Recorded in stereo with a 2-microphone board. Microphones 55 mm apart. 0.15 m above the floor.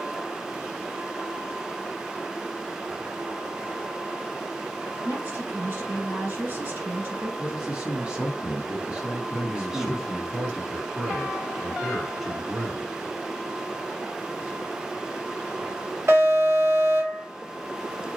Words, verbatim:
Next to chemistry allows your system to be... Let us assume something with the slight bending of swiftly particle prey and air to the ground.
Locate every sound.
5.0 s a woman speaking: 40° right (ahead or behind), 2.0 m
7.4 s a man speaking: 15° right (ahead or behind), 1.3 m
9.3 s a man speaking: 10° right (ahead or behind), 1.1 m
16.1 s an alarm: 55° right (ahead or behind), 2 m